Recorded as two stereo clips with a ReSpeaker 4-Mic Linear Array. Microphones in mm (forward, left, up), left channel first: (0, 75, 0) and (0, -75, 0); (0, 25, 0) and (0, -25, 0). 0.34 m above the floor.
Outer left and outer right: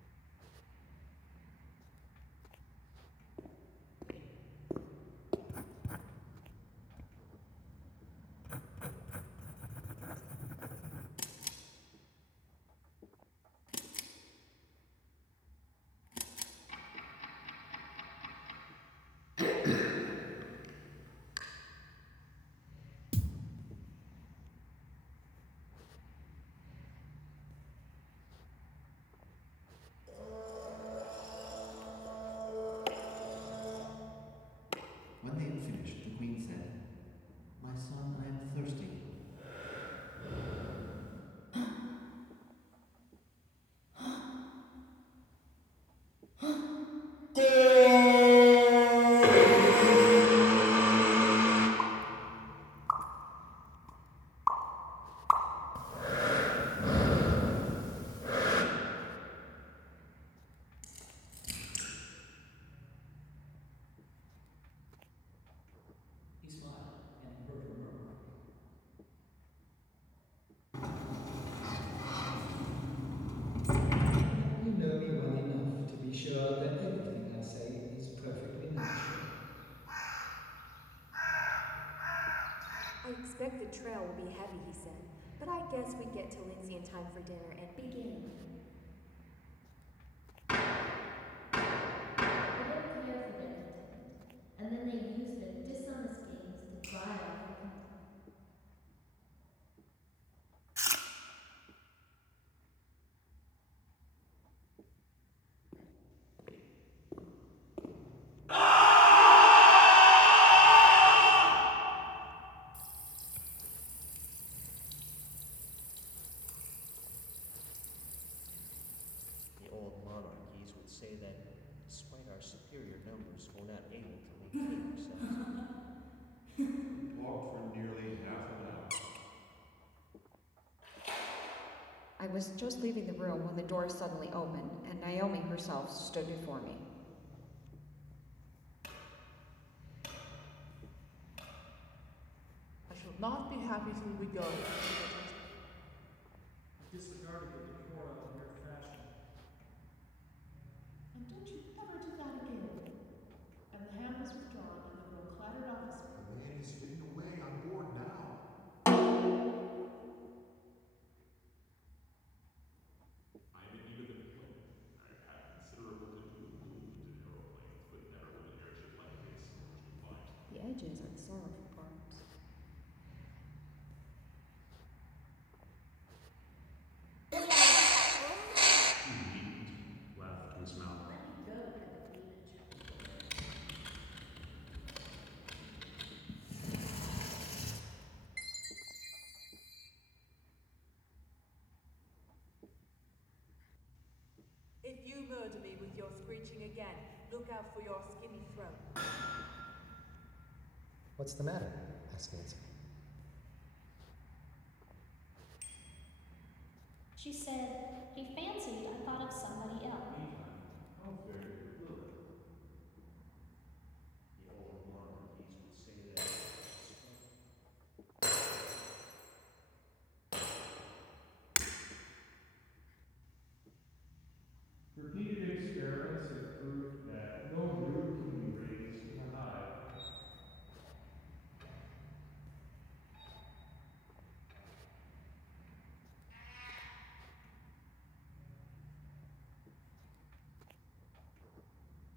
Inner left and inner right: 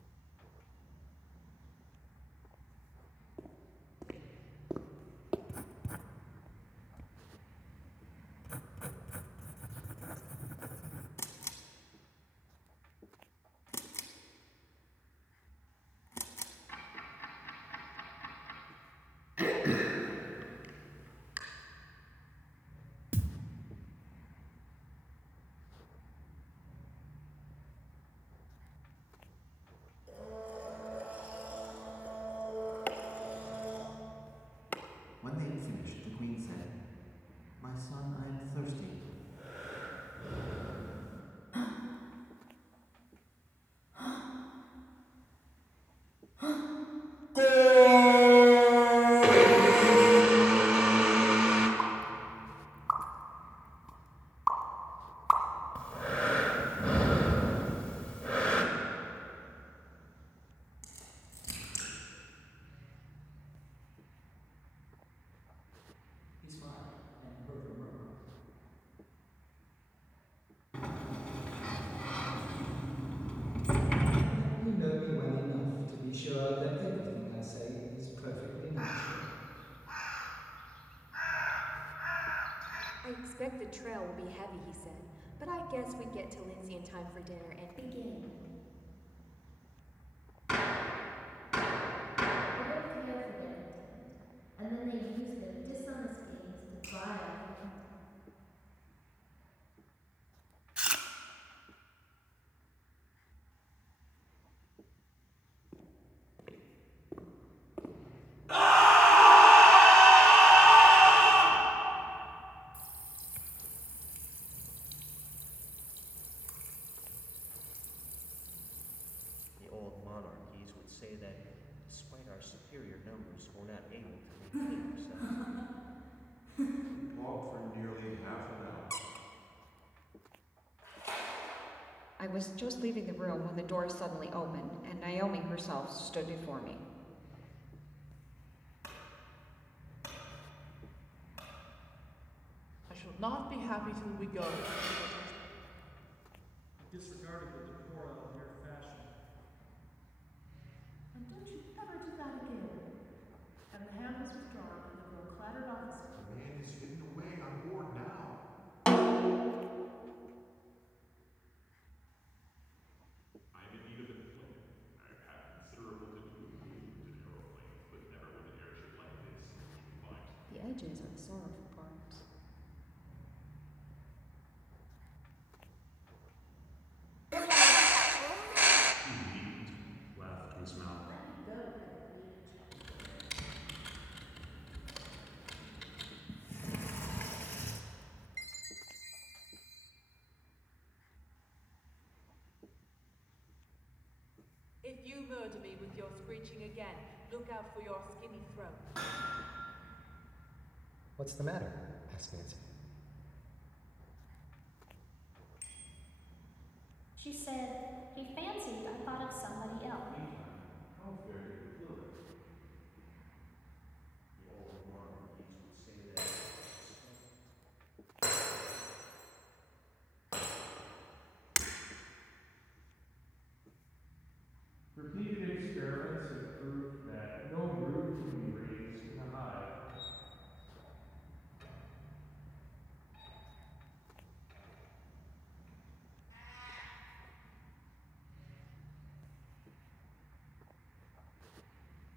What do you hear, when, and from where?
3.4 s footsteps: 5° right (ahead or behind), 1.4 m; by 5.4 s 30° right (ahead or behind), 0.5 m
5.5 s writing: 5° left (ahead or behind), 0.5 m
11.2 s a camera shutter: 60° left (ahead or behind), 0.7 m
16.7 s ticking: 50° left (ahead or behind), 1.5 m
19.4 s throat clearing: 30° right (ahead or behind), 1.9 m
23.1 s a thud: 35° right (ahead or behind), 0.5 m
30.1 s a blender: 30° right (ahead or behind), 3 m
32.9 s chopping: 40° left (ahead or behind), 0.6 m
35.2 s a man speaking: 65° left (ahead or behind), 2.5 m
39.1 s breathing: 5° right (ahead or behind), 3 m
41.5 s a gasp: 40° left (ahead or behind), 1.6 m
47.4 s a shout: 50° left (ahead or behind), 2 m
49.2 s a blender: 15° right (ahead or behind), 1.3 m
51.8 s a pop: centre (ahead or behind), 1.8 m
55.8 s breathing: 25° left (ahead or behind), 1.2 m
60.8 s a crack: 65° left (ahead or behind), 2.5 m
66.4 s a man speaking: 65° left (ahead or behind), 4 m
70.7 s a sliding door: 20° left (ahead or behind), 1.1 m
74.3 s a man speaking: 65° left (ahead or behind), 4.5 m
78.8 s a bird: 20° left (ahead or behind), 1.1 m
83.0 s a woman speaking: 15° right (ahead or behind), 1.0 m
87.8 s a woman speaking: 5° left (ahead or behind), 4.5 m
90.5 s a gunshot: 10° left (ahead or behind), 3.5 m
92.6 s a woman speaking: 40° left (ahead or behind), 3.5 m
96.8 s a finger snap: 60° left (ahead or behind), 5.5 m
100.8 s chewing: 20° right (ahead or behind), 0.6 m
105.7 s footsteps: centre (ahead or behind), 1.9 m; by 108.0 s 40° left (ahead or behind), 1.6 m
108.5 s a scream: 5° left (ahead or behind), 3.5 m
112.7 s a running tap: 30° right (ahead or behind), 1.2 m
119.6 s a man speaking: 30° left (ahead or behind), 1.1 m
124.5 s laughter: 60° left (ahead or behind), 4.5 m
126.9 s a man speaking: 65° left (ahead or behind), 3.5 m
128.9 s a squeak: 80° left, 0.9 m
130.8 s a splash: 50° left (ahead or behind), 4 m
132.2 s a woman speaking: 20° left (ahead or behind), 0.9 m
138.8 s a clunk: 55° left (ahead or behind), 2.5 m
142.9 s a woman speaking: 20° left (ahead or behind), 1.0 m
144.4 s dishes clattering: 20° left (ahead or behind), 4.5 m
146.8 s a man speaking: 20° right (ahead or behind), 5 m
151.1 s a woman speaking: 45° left (ahead or behind), 2.5 m
156.2 s a man speaking: 30° left (ahead or behind), 3.5 m
158.9 s a snare drum: 15° left (ahead or behind), 1.1 m
163.5 s a man speaking: 35° left (ahead or behind), 4 m
170.5 s a woman speaking: 10° left (ahead or behind), 0.9 m
177.3 s a bird: 35° right (ahead or behind), 0.5 m
179.0 s a man speaking: 5° left (ahead or behind), 4 m
181.1 s a woman speaking: 65° left (ahead or behind), 4 m
182.7 s typing on a keyboard: 5° left (ahead or behind), 1.5 m
186.3 s a sliding door: 40° left (ahead or behind), 1.0 m
188.4 s a chime: 75° left (ahead or behind), 0.7 m
194.8 s a woman speaking: 20° right (ahead or behind), 0.9 m
198.9 s hammering: 15° left (ahead or behind), 4.5 m
201.2 s a man speaking: 25° right (ahead or behind), 1.0 m
205.6 s a bicycle bell: 55° left (ahead or behind), 2.5 m
207.2 s a woman speaking: 40° left (ahead or behind), 2 m
210.1 s a man speaking: 40° left (ahead or behind), 6 m
214.4 s a man speaking: 35° left (ahead or behind), 4.5 m
216.2 s breaking glass: 70° left (ahead or behind), 4.5 m
221.6 s breaking glass: 5° left (ahead or behind), 1.1 m
225.0 s a man speaking: 60° left (ahead or behind), 2.5 m
229.9 s a squeak: 5° right (ahead or behind), 3 m
236.3 s a cat meowing: 75° left (ahead or behind), 3 m